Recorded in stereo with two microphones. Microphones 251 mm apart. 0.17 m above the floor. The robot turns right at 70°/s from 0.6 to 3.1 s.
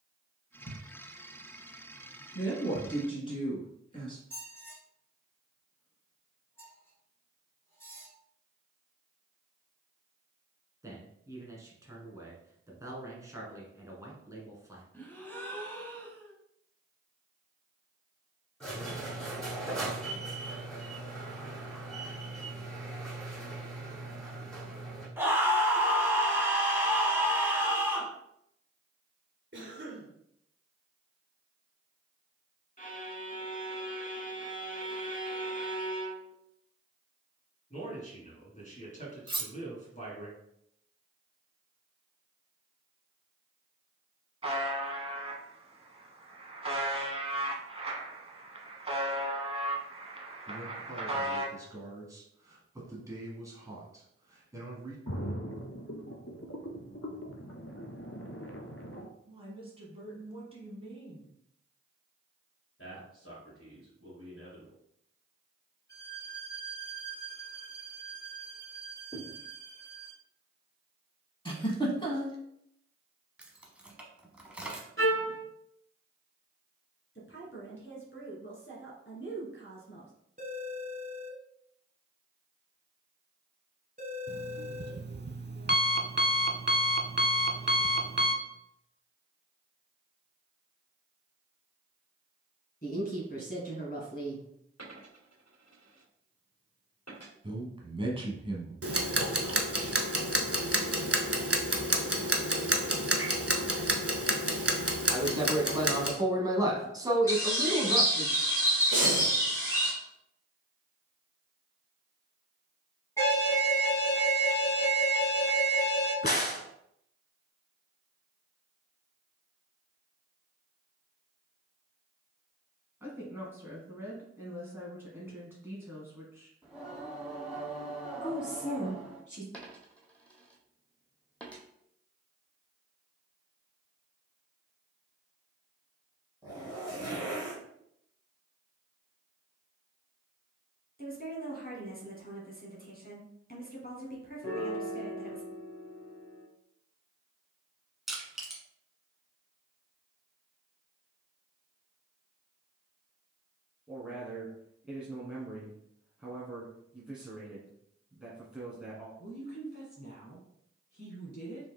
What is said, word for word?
Then what did you do? Asked. Then, even as she turned away, the bell rang sharply and a white label flattened. Nor did she know that she attempted to live vibrant. He went quietly with his guards, but the day was hot, and on re- Why, Mister Burton, what do you mean? That, Socrates, will be inevitable. The Piper and his brood will set up a new cosmos. The innkeeper said to her roughly, "Don't mention him." I was never a Klingon before in my life, so it's a little rusty. I think not, Sir Ethelred, unless I were to enter into details which... Oh, sir, she's... There was very little heartiness in the tone of this invitation, and Mister Balderby perfectly understood that it was... Or rather, it is no memory, however eviscerated, that fulfills that... Will you confess now? He who did it?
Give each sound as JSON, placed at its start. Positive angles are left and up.
{"t": 0.7, "sound": "a thud", "side_deg": 35, "distance_m": 1.4}
{"t": 2.4, "sound": "a woman speaking", "azimuth_deg": 105, "distance_m": 1.7}
{"t": 4.3, "sound": "a squeak", "side_deg": 10, "distance_m": 1.3}
{"t": 10.8, "sound": "a man speaking", "side_deg": -10, "distance_m": 1.5}
{"t": 14.9, "sound": "a gasp", "side_deg": 10, "distance_m": 1.0}
{"t": 18.6, "sound": "a squeak", "side_deg": 5, "distance_m": 2.5}
{"t": 25.2, "sound": "a scream", "side_deg": -10, "distance_m": 1.1}
{"t": 29.5, "sound": "a cough", "side_deg": -45, "distance_m": 2.5}
{"t": 32.8, "sound": "a violin", "side_deg": 30, "distance_m": 0.6}
{"t": 37.7, "sound": "a man speaking", "side_deg": 30, "distance_m": 2.0}
{"t": 39.3, "sound": "cutlery clinking", "side_deg": -20, "distance_m": 0.6}
{"t": 44.4, "sound": "a buzzer", "side_deg": -25, "distance_m": 0.8}
{"t": 50.5, "sound": "a man speaking", "side_deg": -15, "distance_m": 1.4}
{"t": 55.1, "sound": "a splash", "side_deg": 65, "distance_m": 0.6}
{"t": 59.3, "sound": "a woman speaking", "side_deg": -20, "distance_m": 1.5}
{"t": 62.8, "sound": "a man speaking", "side_deg": 55, "distance_m": 2.5}
{"t": 65.9, "sound": "a violin", "side_deg": -40, "distance_m": 1.4}
{"t": 69.1, "sound": "a thud", "side_deg": 10, "distance_m": 1.9}
{"t": 71.5, "sound": "a giggle", "side_deg": 20, "distance_m": 0.9}
{"t": 73.4, "sound": "keys jangling", "side_deg": -5, "distance_m": 0.8}
{"t": 75.0, "sound": "a trumpet", "side_deg": -55, "distance_m": 1.2}
{"t": 77.2, "sound": "a woman speaking", "side_deg": 50, "distance_m": 1.6}
{"t": 80.4, "sound": "a phone ringing", "side_deg": -35, "distance_m": 0.8}
{"t": 84.3, "sound": "an alarm clock", "side_deg": -45, "distance_m": 0.6}
{"t": 92.8, "sound": "a woman speaking", "side_deg": 40, "distance_m": 1.8}
{"t": 94.8, "sound": "a dropped coin", "side_deg": 90, "distance_m": 2.5}
{"t": 97.4, "sound": "a man speaking", "side_deg": -20, "distance_m": 1.1}
{"t": 98.8, "sound": "ticking", "side_deg": -65, "distance_m": 0.8}
{"t": 105.1, "sound": "a man speaking", "side_deg": -15, "distance_m": 1.0}
{"t": 107.3, "sound": "a bird", "side_deg": 10, "distance_m": 2.5}
{"t": 108.9, "sound": "breathing", "side_deg": -80, "distance_m": 0.9}
{"t": 113.2, "sound": "an alarm", "side_deg": 10, "distance_m": 2.0}
{"t": 116.2, "sound": "a crack", "side_deg": 40, "distance_m": 0.6}
{"t": 123.0, "sound": "a woman speaking", "side_deg": -10, "distance_m": 1.9}
{"t": 126.6, "sound": "singing", "side_deg": -5, "distance_m": 1.2}
{"t": 128.2, "sound": "a woman speaking", "side_deg": 30, "distance_m": 1.4}
{"t": 129.5, "sound": "a dropped coin", "side_deg": 5, "distance_m": 1.1}
{"t": 136.4, "sound": "a zipper", "side_deg": -10, "distance_m": 2.5}
{"t": 141.0, "sound": "a woman speaking", "side_deg": 35, "distance_m": 1.4}
{"t": 144.4, "sound": "a piano", "side_deg": 70, "distance_m": 1.3}
{"t": 148.1, "sound": "crushing", "side_deg": 0, "distance_m": 1.5}
{"t": 153.9, "sound": "a man speaking", "side_deg": -5, "distance_m": 1.4}
{"t": 159.2, "sound": "a woman speaking", "side_deg": 40, "distance_m": 1.3}